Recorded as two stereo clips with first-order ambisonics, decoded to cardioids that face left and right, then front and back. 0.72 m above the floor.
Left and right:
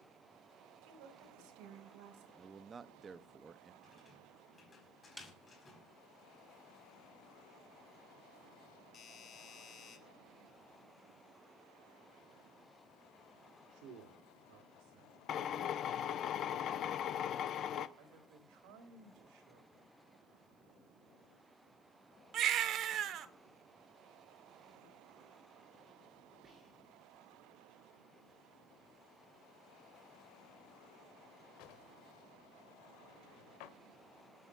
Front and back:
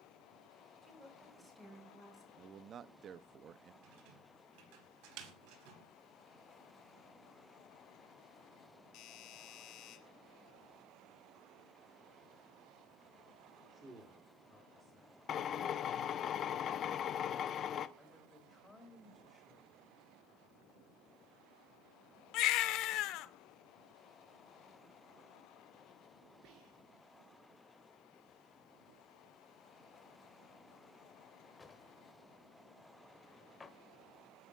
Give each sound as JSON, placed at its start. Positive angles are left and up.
{"t": 0.8, "sound": "a woman speaking", "azimuth_deg": -95, "distance_m": 4.0}
{"t": 2.4, "sound": "a man speaking", "azimuth_deg": -150, "distance_m": 0.5}
{"t": 3.8, "sound": "a rattle", "azimuth_deg": 165, "distance_m": 4.0}
{"t": 5.2, "sound": "a snare drum", "azimuth_deg": 175, "distance_m": 2.5}
{"t": 8.9, "sound": "a doorbell", "azimuth_deg": 35, "distance_m": 4.0}
{"t": 13.7, "sound": "a man speaking", "azimuth_deg": -105, "distance_m": 2.5}
{"t": 15.3, "sound": "a drill", "azimuth_deg": 50, "distance_m": 0.7}
{"t": 18.0, "sound": "a man speaking", "azimuth_deg": -85, "distance_m": 4.5}
{"t": 22.3, "sound": "a baby crying", "azimuth_deg": -35, "distance_m": 1.0}
{"t": 26.4, "sound": "whispering", "azimuth_deg": -170, "distance_m": 1.6}
{"t": 31.6, "sound": "a drawer", "azimuth_deg": 80, "distance_m": 1.0}